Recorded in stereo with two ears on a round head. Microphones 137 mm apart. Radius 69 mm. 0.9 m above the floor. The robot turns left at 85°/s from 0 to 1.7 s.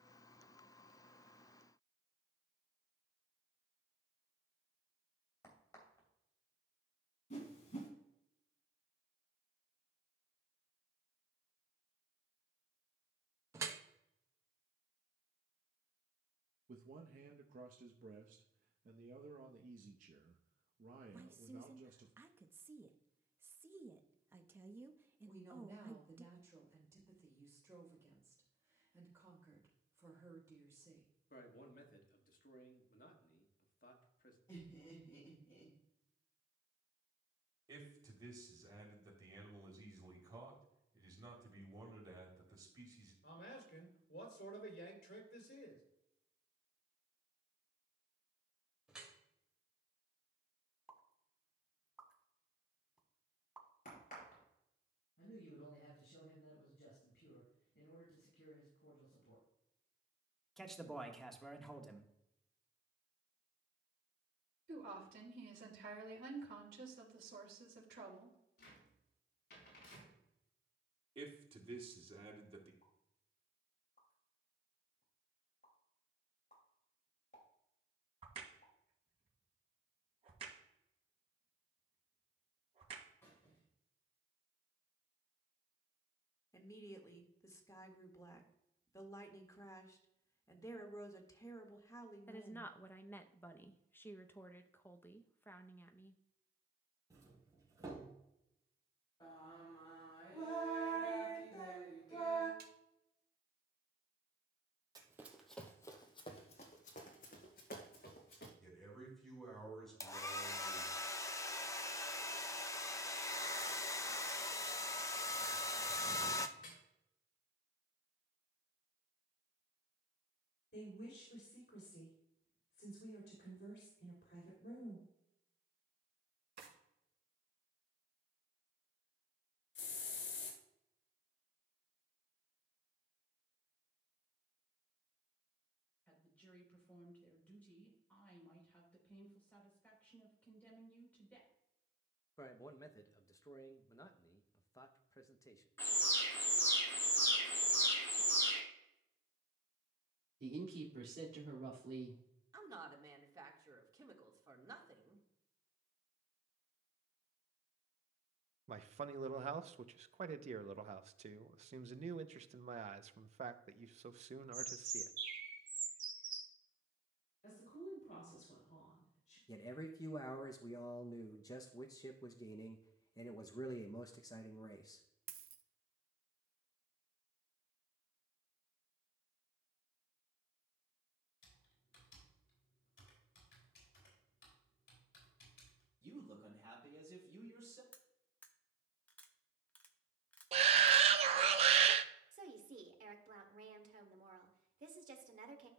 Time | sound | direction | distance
5.4 | a crack | 20° left (ahead or behind) | 2.5 m
7.3 | a whoosh | 45° left (ahead or behind) | 1.9 m
13.5 | dripping | 20° right (ahead or behind) | 0.8 m
16.7 | a man speaking | 55° right (ahead or behind) | 0.8 m
21.1 | a woman speaking | 15° right (ahead or behind) | 0.7 m
25.2 | a woman speaking | 20° right (ahead or behind) | 3.5 m
31.3 | a man speaking | 60° left (ahead or behind) | 1.4 m
34.5 | laughter | 25° left (ahead or behind) | 5 m
37.7 | a man speaking | 25° right (ahead or behind) | 3 m
43.2 | a man speaking | 80° left | 3 m
48.9 | dripping | 5° right (ahead or behind) | 2 m
50.9 | a pop | 10° right (ahead or behind) | 1.6 m
53.9 | a crack | 55° left (ahead or behind) | 5 m
55.2 | a man speaking | 85° left | 4.5 m
60.6 | a man speaking | centre (ahead or behind) | 1.2 m
64.7 | a woman speaking | 70° right (ahead or behind) | 3.5 m
68.6 | a cupboard door | 75° left (ahead or behind) | 4 m
71.2 | a man speaking | 40° right (ahead or behind) | 2 m
72.8 | a pop | 50° left (ahead or behind) | 2.5 m
78.2 | a crack | 40° right (ahead or behind) | 1.9 m
83.2 | a squeak | 20° left (ahead or behind) | 4.5 m
86.5 | a woman speaking | 20° left (ahead or behind) | 1.4 m
92.3 | a woman speaking | 15° left (ahead or behind) | 0.6 m
97.1 | a doorbell | 20° right (ahead or behind) | 3.5 m
99.2 | singing | 25° left (ahead or behind) | 4 m
102.6 | a snare drum | 60° right (ahead or behind) | 1.6 m
105.0 | running footsteps | 25° right (ahead or behind) | 1.1 m
108.6 | a man speaking | centre (ahead or behind) | 4 m
110.0 | a hair dryer | 20° left (ahead or behind) | 0.5 m
116.6 | dripping | 75° left (ahead or behind) | 3 m
120.7 | a woman speaking | 80° left | 3 m
126.6 | a drawer | 65° right (ahead or behind) | 3 m
129.8 | a hiss | 85° left | 2.5 m
136.1 | a woman speaking | 10° left (ahead or behind) | 3.5 m
142.4 | a man speaking | 20° left (ahead or behind) | 0.7 m
145.8 | an alarm | 15° left (ahead or behind) | 2 m
150.4 | a woman speaking | 65° right (ahead or behind) | 2 m
152.5 | a woman speaking | 25° right (ahead or behind) | 1.4 m
158.7 | a man speaking | 45° right (ahead or behind) | 0.6 m
164.5 | a bird | 60° right (ahead or behind) | 2.5 m
167.4 | a woman speaking | 50° left (ahead or behind) | 4 m
169.5 | a man speaking | 25° left (ahead or behind) | 0.6 m
175.3 | a dropped coin | 70° right (ahead or behind) | 0.8 m
181.4 | typing on a keyboard | 80° left | 4 m
186.0 | a man speaking | 20° right (ahead or behind) | 3.5 m
187.9 | cutlery clinking | 10° left (ahead or behind) | 0.6 m
190.5 | a shout | 40° right (ahead or behind) | 0.5 m
192.3 | a woman speaking | 55° right (ahead or behind) | 1.8 m